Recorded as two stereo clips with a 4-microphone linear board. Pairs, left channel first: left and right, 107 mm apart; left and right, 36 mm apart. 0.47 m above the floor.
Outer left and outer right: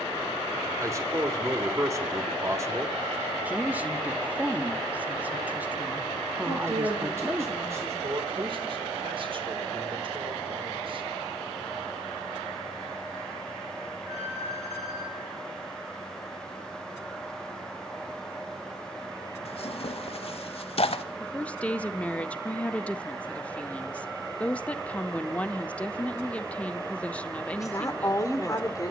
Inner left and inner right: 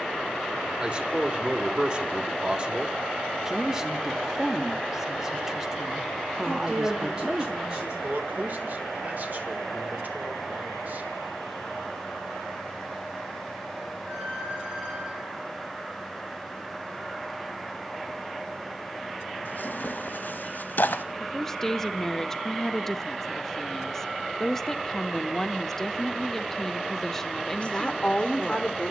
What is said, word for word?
I suppose no reversal would be possible. Jason could phone Mark since he trusts him. Phone All ID's good too. emergencies or police receipts necessary to control the case. The first days of marriage may have a different set of feelings. Those that come when one has definitely obtained possession of anything. Is that all you had to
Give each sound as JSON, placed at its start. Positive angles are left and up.
{"t": 0.8, "sound": "a man speaking", "side_deg": -30, "distance_m": 1.6}
{"t": 3.5, "sound": "a woman speaking", "side_deg": -15, "distance_m": 1.0}
{"t": 6.4, "sound": "a woman speaking", "side_deg": -25, "distance_m": 7.5}
{"t": 8.0, "sound": "a man speaking", "side_deg": -50, "distance_m": 1.8}
{"t": 14.1, "sound": "a squeak", "side_deg": -30, "distance_m": 8.5}
{"t": 19.4, "sound": "tearing paper", "side_deg": 65, "distance_m": 0.6}
{"t": 21.2, "sound": "a woman speaking", "side_deg": 10, "distance_m": 0.8}
{"t": 27.6, "sound": "a woman speaking", "side_deg": 30, "distance_m": 0.9}